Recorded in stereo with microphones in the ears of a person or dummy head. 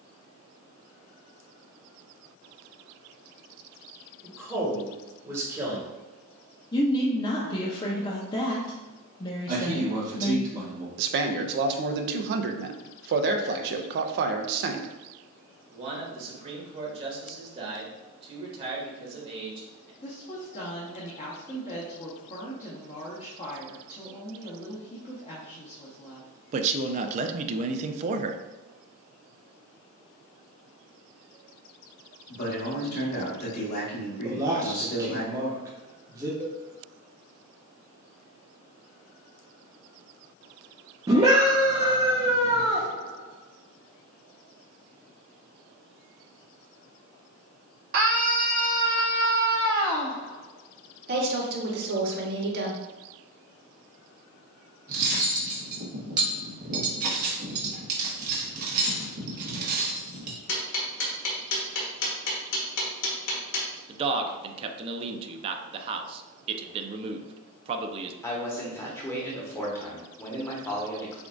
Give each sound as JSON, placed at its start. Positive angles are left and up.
{"t": 4.2, "sound": "a woman speaking", "side_deg": -15, "distance_m": 1.6}
{"t": 6.7, "sound": "a woman speaking", "side_deg": 25, "distance_m": 0.6}
{"t": 9.5, "sound": "a man speaking", "side_deg": -40, "distance_m": 1.6}
{"t": 11.0, "sound": "a man speaking", "side_deg": -55, "distance_m": 0.6}
{"t": 15.7, "sound": "a man speaking", "side_deg": -30, "distance_m": 1.6}
{"t": 20.0, "sound": "a woman speaking", "side_deg": 35, "distance_m": 1.0}
{"t": 26.5, "sound": "a man speaking", "side_deg": -35, "distance_m": 0.5}
{"t": 32.3, "sound": "a man speaking", "side_deg": 50, "distance_m": 1.6}
{"t": 34.2, "sound": "a man speaking", "side_deg": -15, "distance_m": 1.2}
{"t": 36.4, "sound": "a cowbell", "side_deg": 10, "distance_m": 0.7}
{"t": 41.1, "sound": "a scream", "side_deg": -20, "distance_m": 0.6}
{"t": 47.9, "sound": "a scream", "side_deg": -50, "distance_m": 1.6}
{"t": 51.1, "sound": "a woman speaking", "side_deg": -55, "distance_m": 1.3}
{"t": 54.9, "sound": "cutlery clinking", "side_deg": -45, "distance_m": 1.3}
{"t": 60.5, "sound": "ticking", "side_deg": 65, "distance_m": 1.3}
{"t": 63.9, "sound": "a man speaking", "side_deg": -30, "distance_m": 0.5}
{"t": 68.2, "sound": "a man speaking", "side_deg": 15, "distance_m": 1.0}